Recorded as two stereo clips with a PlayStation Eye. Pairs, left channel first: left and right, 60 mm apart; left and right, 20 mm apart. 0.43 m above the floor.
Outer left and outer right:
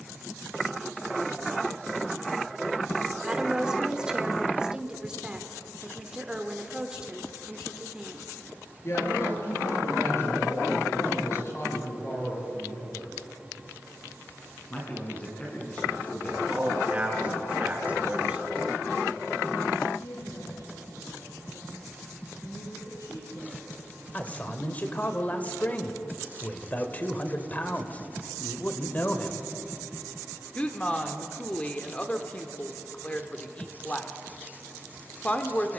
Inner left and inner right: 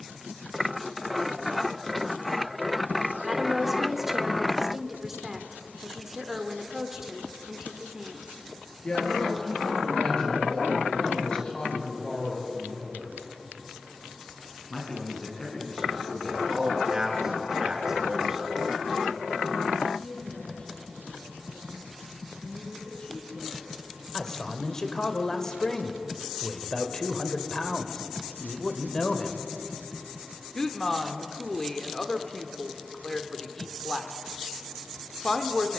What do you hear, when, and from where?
3.2 s a woman speaking: 15° right (ahead or behind), 1.4 m
8.8 s a man speaking: 45° left (ahead or behind), 7 m
14.7 s a man speaking: 20° left (ahead or behind), 3.5 m
16.3 s a man speaking: 20° right (ahead or behind), 5 m
20.0 s a woman speaking: 75° left (ahead or behind), 5.5 m
24.1 s a man speaking: 25° left (ahead or behind), 1.6 m
30.6 s a woman speaking: 20° left (ahead or behind), 1.1 m